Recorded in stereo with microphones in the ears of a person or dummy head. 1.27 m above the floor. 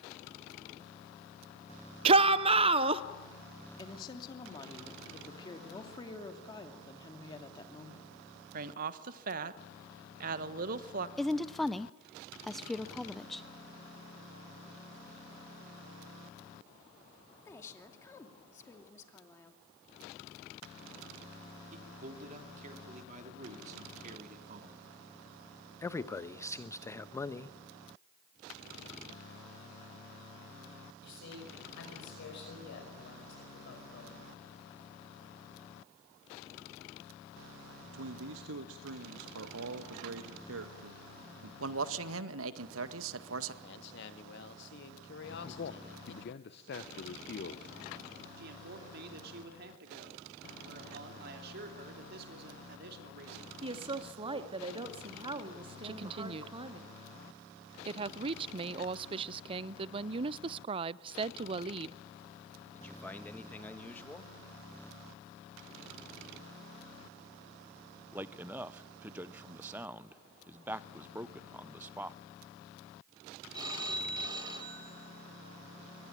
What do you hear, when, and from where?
2.0 s a shout: 30° right (ahead or behind), 0.5 m
3.8 s a woman speaking: 25° left (ahead or behind), 2.5 m
8.5 s a woman speaking: 50° right (ahead or behind), 1.3 m
11.2 s a woman speaking: 5° left (ahead or behind), 0.7 m
17.4 s a woman speaking: 15° left (ahead or behind), 2 m
21.7 s a man speaking: 45° right (ahead or behind), 3 m
25.8 s a man speaking: 20° left (ahead or behind), 1.0 m
31.0 s a man speaking: 75° left (ahead or behind), 5.5 m
37.9 s a man speaking: 85° right, 1.3 m
41.6 s a man speaking: 75° right (ahead or behind), 1.7 m
43.6 s a man speaking: 65° left (ahead or behind), 2.5 m
45.3 s a man speaking: 55° left (ahead or behind), 1.0 m
48.4 s a man speaking: 60° right (ahead or behind), 2.5 m
53.6 s a woman speaking: 30° right (ahead or behind), 1.9 m
55.8 s a woman speaking: 30° right (ahead or behind), 0.5 m
62.7 s a man speaking: 10° left (ahead or behind), 1.5 m
68.1 s a man speaking: 10° right (ahead or behind), 0.5 m
73.5 s a phone ringing: 25° right (ahead or behind), 3 m